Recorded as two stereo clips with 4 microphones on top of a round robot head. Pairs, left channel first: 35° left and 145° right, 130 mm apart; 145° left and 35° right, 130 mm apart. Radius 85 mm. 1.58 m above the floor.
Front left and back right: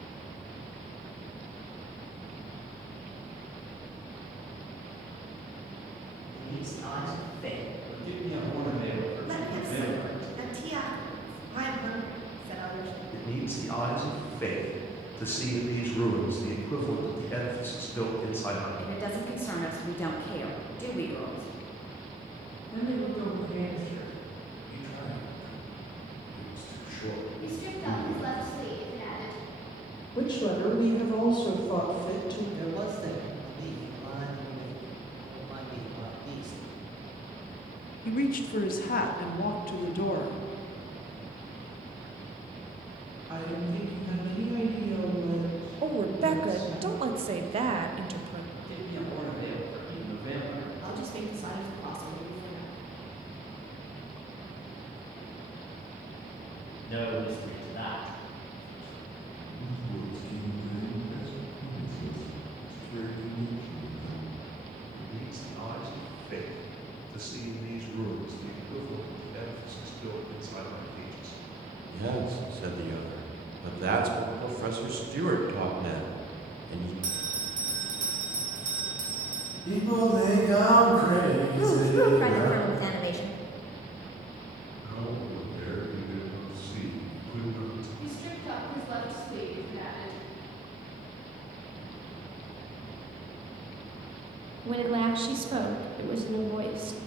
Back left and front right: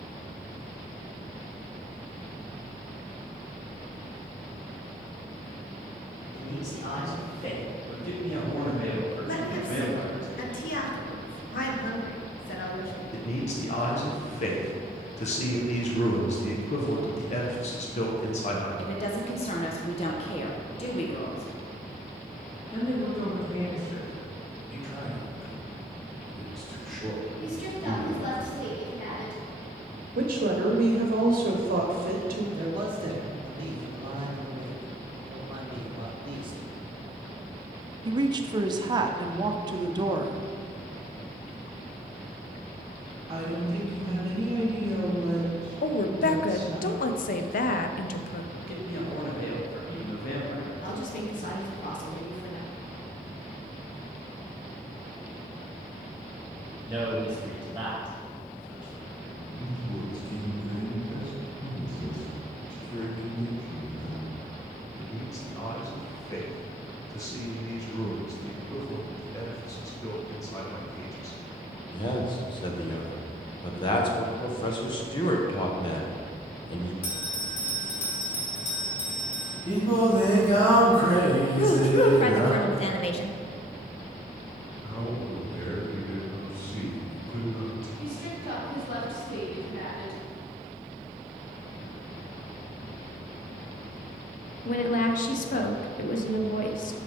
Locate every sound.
6.3 s a man speaking: 110° left, 2.5 m
7.9 s a man speaking: 170° left, 2 m
9.3 s a woman speaking: 165° left, 1.2 m
13.1 s a man speaking: 105° left, 1.1 m
18.8 s a woman speaking: 105° left, 0.7 m
22.7 s a woman speaking: 90° left, 2.5 m
24.7 s a man speaking: 60° left, 1.8 m
27.4 s a woman speaking: 115° left, 3 m
30.1 s a woman speaking: 25° right, 0.9 m
32.5 s a man speaking: 85° right, 1.2 m
38.0 s a woman speaking: 25° left, 0.6 m
43.3 s a woman speaking: 95° right, 2.5 m
45.8 s a woman speaking: 165° left, 0.6 m
48.5 s a man speaking: 150° left, 2.0 m
50.8 s a woman speaking: 170° left, 1.5 m
56.9 s a man speaking: 45° left, 1.6 m
59.4 s a man speaking: 85° left, 1.2 m
65.0 s a man speaking: 145° right, 2 m
71.9 s a man speaking: 155° right, 1.0 m
77.0 s a bell: 170° right, 1.4 m
79.7 s singing: 100° left, 1.7 m
81.6 s a woman speaking: 100° left, 0.7 m
84.8 s a man speaking: 140° right, 2 m
88.0 s a woman speaking: 160° left, 3 m
94.7 s a woman speaking: 165° left, 0.8 m